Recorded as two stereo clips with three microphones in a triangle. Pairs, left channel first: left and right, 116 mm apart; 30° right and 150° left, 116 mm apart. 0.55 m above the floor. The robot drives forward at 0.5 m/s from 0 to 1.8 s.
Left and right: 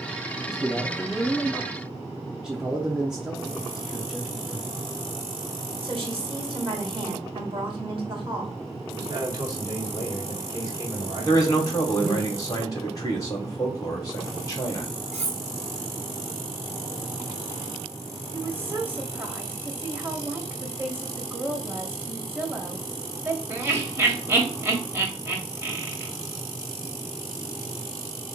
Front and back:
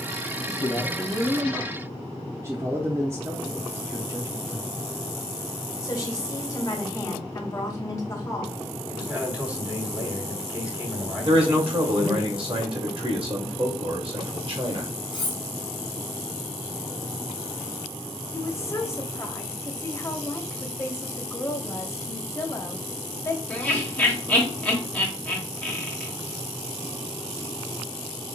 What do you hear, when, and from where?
0.5 s a man speaking: 15° right, 0.7 m; by 4.8 s 165° right, 0.7 m
5.8 s a woman speaking: 85° right, 1.4 m
8.9 s a man speaking: 135° right, 1.6 m
11.2 s a man speaking: 140° left, 1.1 m
15.1 s cutlery clinking: 80° right, 0.8 m
18.3 s a woman speaking: 45° right, 0.7 m
23.5 s laughter: 80° right, 1.1 m